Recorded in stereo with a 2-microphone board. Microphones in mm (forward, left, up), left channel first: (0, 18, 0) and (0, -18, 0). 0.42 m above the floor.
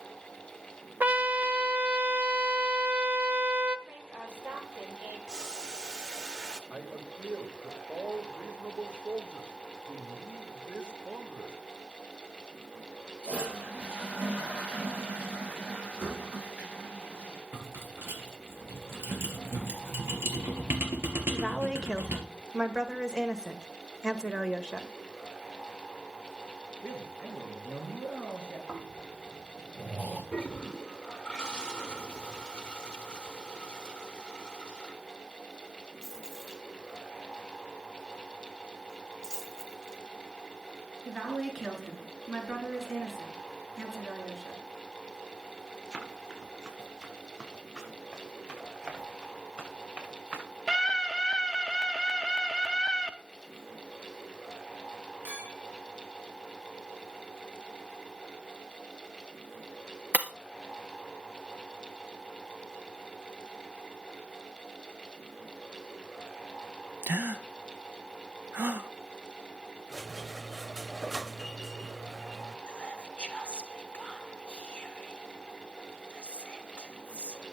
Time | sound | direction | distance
1.0 | a trumpet | 50° right (ahead or behind) | 0.9 m
3.9 | a woman speaking | 60° right (ahead or behind) | 10 m
5.3 | boiling | 15° right (ahead or behind) | 1.3 m
6.7 | a man speaking | 30° right (ahead or behind) | 1.9 m
13.2 | a toilet flushing | 30° right (ahead or behind) | 4.5 m
17.5 | a rattle | 80° right | 3 m
21.3 | a woman speaking | 20° right (ahead or behind) | 1.6 m
26.8 | a man speaking | 35° right (ahead or behind) | 6.5 m
28.7 | snoring | 60° right (ahead or behind) | 7 m
30.3 | a toilet flushing | 25° left (ahead or behind) | 1.4 m
36.0 | keys jangling | 20° right (ahead or behind) | 3 m
41.0 | a woman speaking | 5° right (ahead or behind) | 6 m
45.9 | running footsteps | 20° right (ahead or behind) | 6.5 m
50.7 | a scream | centre (ahead or behind) | 0.8 m
55.2 | a clink | 60° right (ahead or behind) | 4.5 m
60.1 | breaking glass | 45° right (ahead or behind) | 1.5 m
67.0 | a gasp | 65° right (ahead or behind) | 0.6 m
69.9 | a squeak | 5° left (ahead or behind) | 0.6 m
72.7 | whispering | 30° left (ahead or behind) | 1.1 m